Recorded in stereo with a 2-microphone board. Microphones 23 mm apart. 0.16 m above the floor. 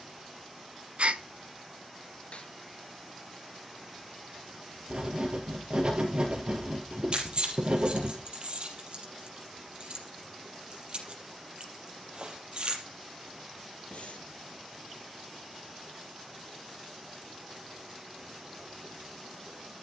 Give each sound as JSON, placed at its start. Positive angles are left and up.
{"t": 1.0, "sound": "a gasp", "side_deg": -60, "distance_m": 0.6}
{"t": 2.3, "sound": "a snare drum", "side_deg": 60, "distance_m": 2.5}
{"t": 4.9, "sound": "writing", "side_deg": -40, "distance_m": 3.5}
{"t": 7.1, "sound": "keys jangling", "side_deg": -45, "distance_m": 4.0}
{"t": 13.9, "sound": "breathing", "side_deg": 65, "distance_m": 2.5}